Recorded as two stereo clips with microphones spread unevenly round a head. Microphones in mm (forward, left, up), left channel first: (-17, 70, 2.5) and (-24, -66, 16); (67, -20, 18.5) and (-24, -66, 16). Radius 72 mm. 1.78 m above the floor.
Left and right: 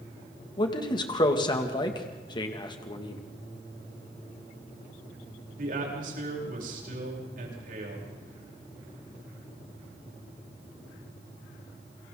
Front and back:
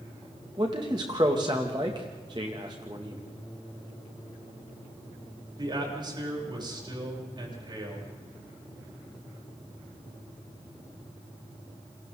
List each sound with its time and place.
0.6 s a man speaking: 145° left, 2.5 m
5.6 s a man speaking: 110° right, 8.5 m